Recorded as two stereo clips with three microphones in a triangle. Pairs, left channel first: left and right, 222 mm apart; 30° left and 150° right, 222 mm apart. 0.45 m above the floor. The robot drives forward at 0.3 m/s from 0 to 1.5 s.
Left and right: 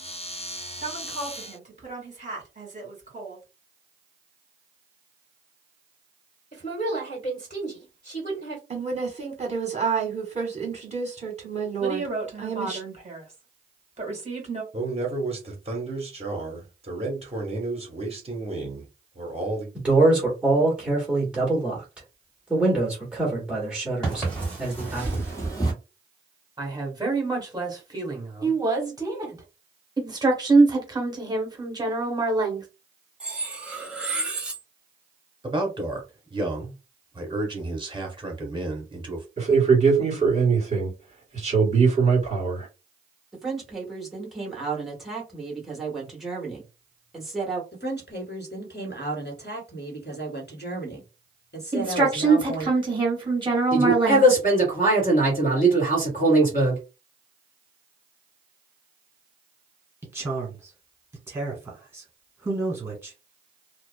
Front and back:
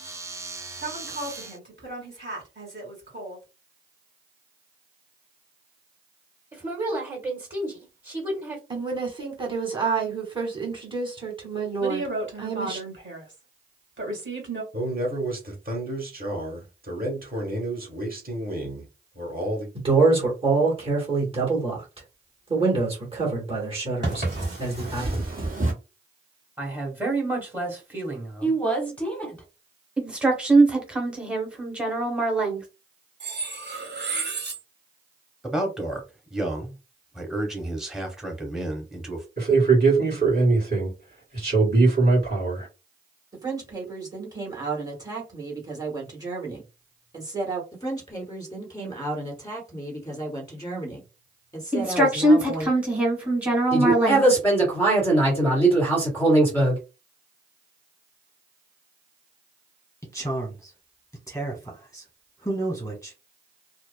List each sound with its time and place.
0.8 s a woman speaking: 130° right, 1.5 m; by 3.4 s 135° right, 1.6 m
6.5 s a woman speaking: 135° left, 1.2 m
8.7 s a woman speaking: 105° right, 1.1 m
11.8 s a woman speaking: 145° right, 1.4 m
14.7 s a man speaking: 140° right, 1.0 m
19.8 s a man speaking: 170° right, 1.1 m
24.0 s footsteps: 175° left, 1.9 m; by 25.7 s 160° left, 0.9 m
26.6 s a man speaking: 90° right, 0.9 m
28.4 s a woman speaking: 45° right, 0.9 m
30.0 s a woman speaking: 75° right, 0.7 m
33.2 s cutlery clinking: 175° right, 0.7 m
35.4 s a man speaking: 65° right, 0.8 m
39.4 s a man speaking: 140° right, 1.9 m
43.3 s a woman speaking: 175° right, 0.9 m
47.7 s a woman speaking: 100° left, 1.1 m
51.7 s a woman speaking: 75° right, 1.2 m
53.7 s a man speaking: 105° left, 1.6 m
60.0 s a man speaking: 25° right, 1.1 m